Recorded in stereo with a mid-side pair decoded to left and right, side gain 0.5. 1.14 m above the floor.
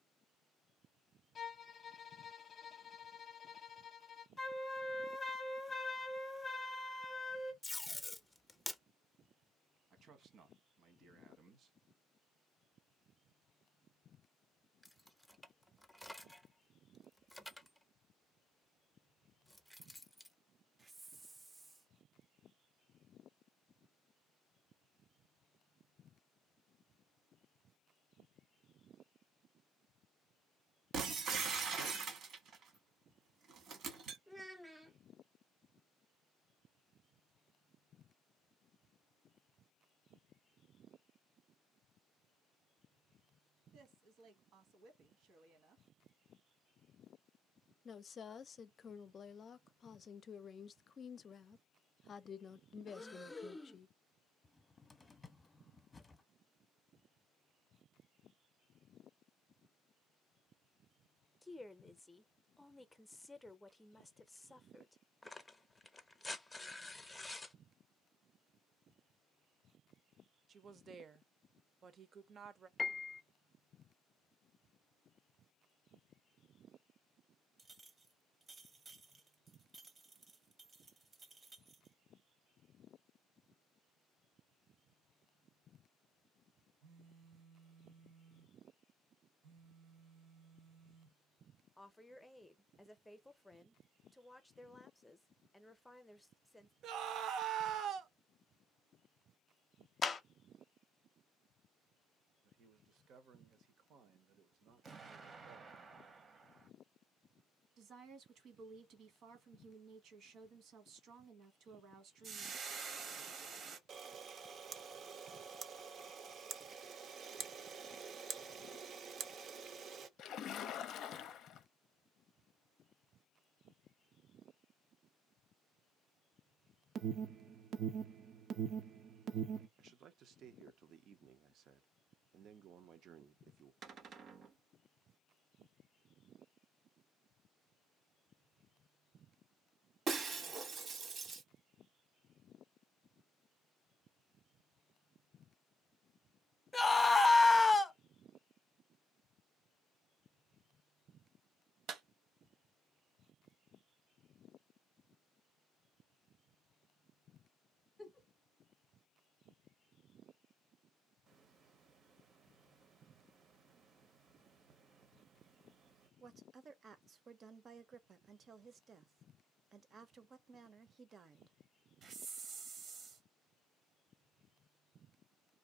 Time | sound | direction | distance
1.4 | a violin | 45° left | 0.7 m
4.4 | a flute | 20° left | 0.9 m
7.6 | tape being pulled | 10° left | 0.7 m
9.9 | a man speaking | 55° right | 1.0 m
14.8 | keys jangling | straight ahead | 0.7 m
20.8 | a hiss | 25° right | 0.6 m
30.9 | breaking glass | 60° right | 1.2 m
34.3 | a child speaking | 5° right | 0.6 m
43.7 | a woman speaking | 70° right | 1.2 m
47.9 | a woman speaking | 40° left | 0.6 m
52.9 | breathing | 10° left | 0.5 m
54.4 | a cupboard door | 20° left | 1.0 m
61.4 | a woman speaking | 10° left | 0.7 m
65.2 | tearing paper | 15° left | 0.7 m
70.5 | a woman speaking | 45° right | 0.7 m
72.8 | a piano | 20° left | 0.5 m
77.6 | a clink | 30° right | 0.8 m
86.8 | a phone buzzing | 60° right | 0.9 m
91.8 | a woman speaking | 5° left | 0.7 m
96.8 | a scream | 65° right | 0.8 m
100.0 | a clap | 35° left | 0.6 m
102.4 | a man speaking | 65° right | 0.9 m
104.8 | an explosion | 40° right | 0.8 m
107.8 | a woman speaking | 65° right | 1.2 m
112.2 | frying | 55° right | 0.9 m
113.9 | a camera shutter | 50° right | 0.7 m
120.2 | a splash | 65° left | 0.6 m
127.0 | an alarm | 60° right | 0.6 m
129.8 | a man speaking | 60° right | 0.6 m
133.8 | a cupboard door | 50° right | 0.7 m
140.1 | breaking glass | 50° right | 1.0 m
146.7 | a scream | 20° left | 0.9 m
151.9 | a clap | 65° right | 1.1 m
158.0 | a giggle | 10° left | 0.9 m
161.3 | a hiss | 55° right | 0.9 m
166.2 | a woman speaking | 45° right | 0.8 m
172.0 | a hiss | 45° right | 0.9 m